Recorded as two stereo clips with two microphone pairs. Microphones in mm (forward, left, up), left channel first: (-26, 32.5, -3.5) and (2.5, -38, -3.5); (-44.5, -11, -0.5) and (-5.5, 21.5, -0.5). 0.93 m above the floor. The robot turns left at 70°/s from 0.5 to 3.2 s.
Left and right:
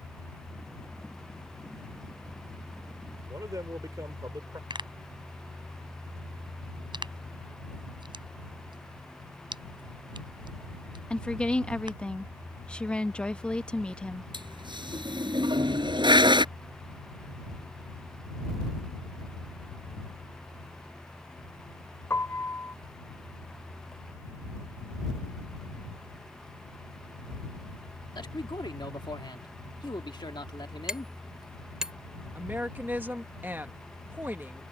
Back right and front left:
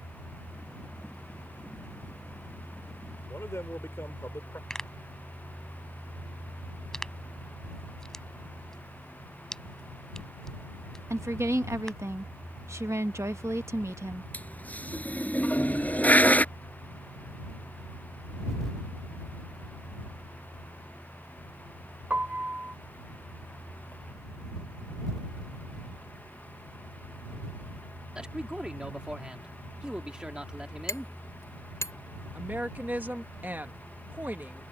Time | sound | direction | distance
3.3 | a man speaking | 110° right | ?
4.7 | a pop | 60° right | ?
11.1 | a woman speaking | 35° left | ?
14.3 | a toilet flushing | 80° right | ?
22.1 | a piano | 80° left | ?
28.1 | a man speaking | 115° left | ?
30.9 | hammering | 150° right | ?
32.4 | a woman speaking | 5° right | ?